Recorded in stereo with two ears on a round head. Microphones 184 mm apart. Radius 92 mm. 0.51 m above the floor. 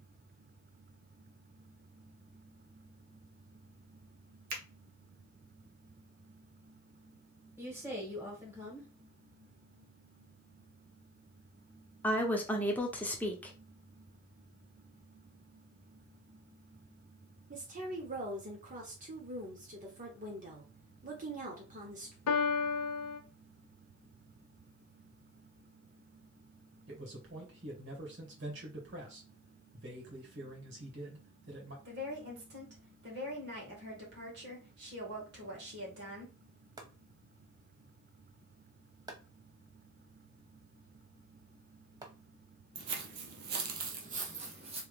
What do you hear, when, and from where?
4.5 s a finger snap: 45° right (ahead or behind), 1.2 m
7.6 s a woman speaking: 15° right (ahead or behind), 1.8 m
12.0 s a woman speaking: 10° left (ahead or behind), 1.0 m
17.5 s a woman speaking: 40° right (ahead or behind), 1.1 m
22.3 s a piano: 85° left, 0.5 m
26.9 s a man speaking: 60° right (ahead or behind), 2.5 m
31.9 s a woman speaking: 55° right (ahead or behind), 2 m
36.8 s chopping: 20° right (ahead or behind), 0.8 m
42.8 s footsteps: 60° right (ahead or behind), 0.9 m; by 44.8 s 30° right (ahead or behind), 1.4 m